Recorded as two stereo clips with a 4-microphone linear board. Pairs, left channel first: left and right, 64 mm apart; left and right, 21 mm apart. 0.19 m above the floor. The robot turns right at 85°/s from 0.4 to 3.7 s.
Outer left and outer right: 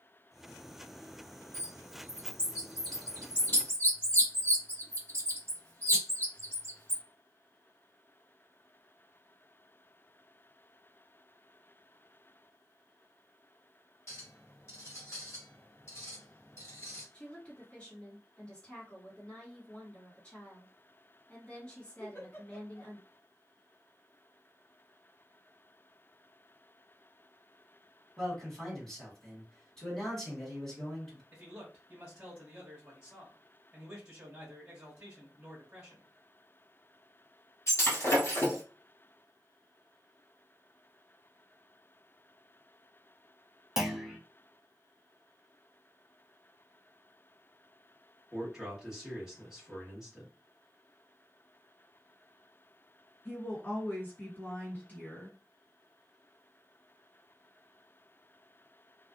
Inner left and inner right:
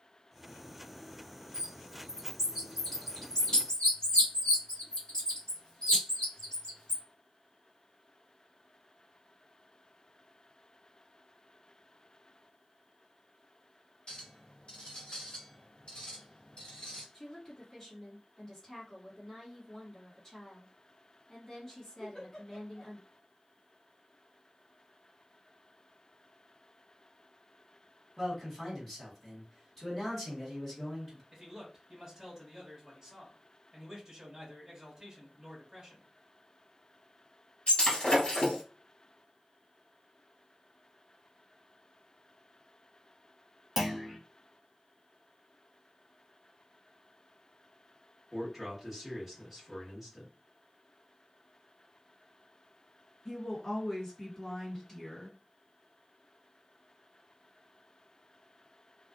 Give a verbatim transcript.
She looked at the fisherman and his tackle with the naive wonder of a child, and then she said in a commanding un- Well confined himself, then, to announcing that he was going to... If he looked, he must tell to the others what he saw, and he wished to show neither exaltation nor depression. Ort dropped his seriousness for an instant. He will always be blind, dear.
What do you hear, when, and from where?
1.5 s a bird: 35° right (ahead or behind), 1.7 m; by 7.0 s 35° left (ahead or behind), 1.7 m
14.1 s a clink: 45° left (ahead or behind), 1.5 m
17.1 s a woman speaking: 15° left (ahead or behind), 1.7 m
22.0 s a giggle: 45° left (ahead or behind), 1.9 m
28.2 s a man speaking: 5° left (ahead or behind), 1.6 m
31.3 s a man speaking: 20° right (ahead or behind), 1.1 m
37.7 s breaking glass: 50° left (ahead or behind), 1.5 m
43.8 s a clunk: 5° right (ahead or behind), 0.6 m
48.3 s a man speaking: 10° right (ahead or behind), 1.4 m
53.2 s a woman speaking: 30° left (ahead or behind), 2.0 m